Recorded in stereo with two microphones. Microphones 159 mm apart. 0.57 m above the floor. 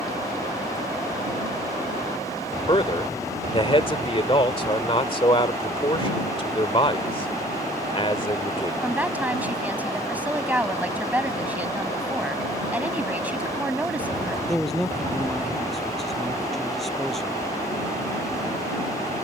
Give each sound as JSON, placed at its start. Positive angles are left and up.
{"t": 2.7, "sound": "a man speaking", "side_deg": 35}
{"t": 8.8, "sound": "a woman speaking", "side_deg": -10}
{"t": 14.5, "sound": "a man speaking", "side_deg": 0}